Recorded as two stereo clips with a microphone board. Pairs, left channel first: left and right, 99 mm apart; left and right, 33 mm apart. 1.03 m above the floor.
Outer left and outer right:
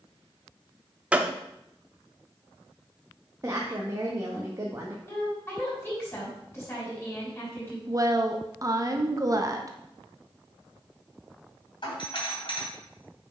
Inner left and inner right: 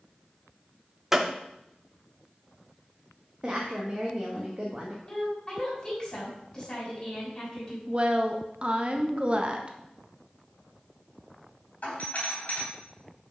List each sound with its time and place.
1.1 s a gunshot: 10° right (ahead or behind), 0.6 m
3.4 s a woman speaking: 30° right (ahead or behind), 1.0 m
5.1 s a woman speaking: 25° left (ahead or behind), 3.5 m
7.9 s a woman speaking: 35° right (ahead or behind), 0.8 m
11.8 s a doorbell: 50° left (ahead or behind), 3 m